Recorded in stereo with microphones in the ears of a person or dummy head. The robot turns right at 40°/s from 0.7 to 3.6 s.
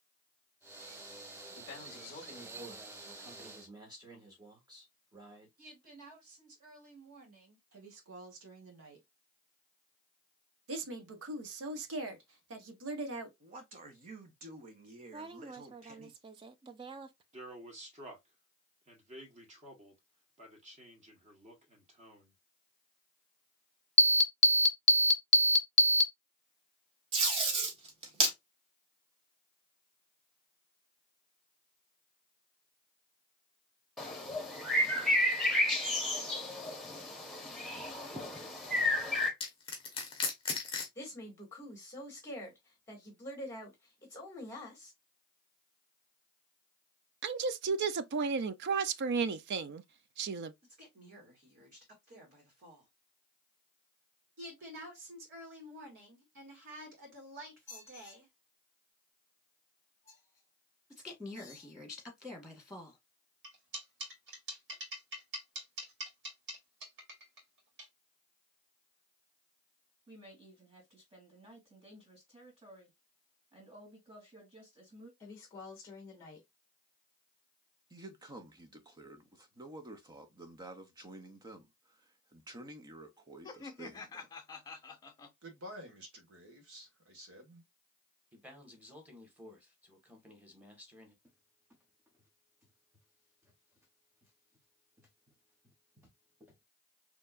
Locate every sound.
1.6 s a man speaking: 110° left, 2 m; by 5.5 s 170° right, 2 m
5.6 s a woman speaking: 50° right (ahead or behind), 2 m
7.7 s a woman speaking: 90° right, 1.2 m
10.7 s a woman speaking: 70° right (ahead or behind), 1.0 m
13.4 s a man speaking: 35° right (ahead or behind), 1.1 m
15.1 s a woman speaking: 35° right (ahead or behind), 0.7 m
17.3 s a man speaking: 45° right (ahead or behind), 1.9 m
24.0 s an alarm: 5° left (ahead or behind), 0.7 m
27.1 s tape being pulled: 35° right (ahead or behind), 1.5 m
34.0 s a bird: centre (ahead or behind), 0.9 m
39.4 s crushing: 30° left (ahead or behind), 1.0 m
41.0 s a woman speaking: 20° left (ahead or behind), 1.9 m
47.2 s a woman speaking: 65° right (ahead or behind), 0.5 m
50.6 s a woman speaking: 45° right (ahead or behind), 1.8 m
54.4 s a woman speaking: 55° right (ahead or behind), 1.8 m
57.7 s a squeak: 20° left (ahead or behind), 1.5 m
60.9 s a woman speaking: centre (ahead or behind), 1.6 m
63.4 s cutlery clinking: 65° right (ahead or behind), 2 m
70.1 s a woman speaking: 25° right (ahead or behind), 2.5 m
75.2 s a woman speaking: 20° left (ahead or behind), 1.2 m
77.9 s a man speaking: 15° right (ahead or behind), 0.6 m
83.4 s laughter: 25° left (ahead or behind), 0.8 m
85.4 s a man speaking: 70° right (ahead or behind), 1.4 m
88.3 s a man speaking: 10° right (ahead or behind), 1.4 m
91.2 s a cupboard door: 5° right (ahead or behind), 0.8 m